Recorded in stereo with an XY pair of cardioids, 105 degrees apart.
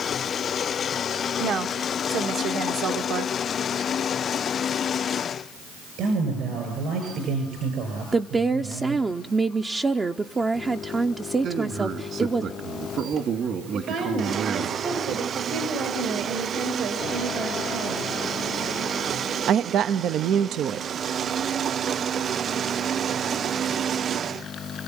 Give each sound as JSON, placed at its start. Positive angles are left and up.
{"t": 1.4, "sound": "a woman speaking", "azimuth_deg": -65, "distance_m": 1.6}
{"t": 6.0, "sound": "a man speaking", "azimuth_deg": -70, "distance_m": 7.5}
{"t": 8.1, "sound": "a woman speaking", "azimuth_deg": -20, "distance_m": 0.7}
{"t": 11.4, "sound": "a man speaking", "azimuth_deg": -60, "distance_m": 3.0}
{"t": 13.7, "sound": "a woman speaking", "azimuth_deg": -70, "distance_m": 6.0}
{"t": 19.5, "sound": "a woman speaking", "azimuth_deg": -70, "distance_m": 0.7}